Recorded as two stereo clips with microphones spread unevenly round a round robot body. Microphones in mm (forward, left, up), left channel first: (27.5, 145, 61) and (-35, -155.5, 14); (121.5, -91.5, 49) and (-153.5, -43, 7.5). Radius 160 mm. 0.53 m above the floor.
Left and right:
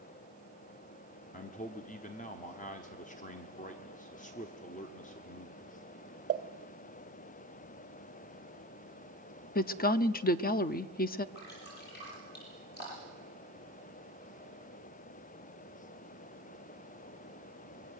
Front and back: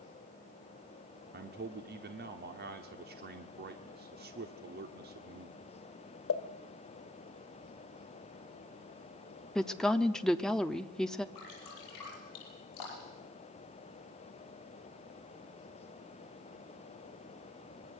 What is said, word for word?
I am told that even now my eyes have a strange brightness, a swift alertness of movement. It's gone into the gallery, he said.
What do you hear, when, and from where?
1.3 s a man speaking: 145° left, 1.1 m
6.3 s a pop: 40° right, 1.7 m
9.6 s a woman speaking: 100° left, 0.7 m
11.3 s dripping: 20° left, 9 m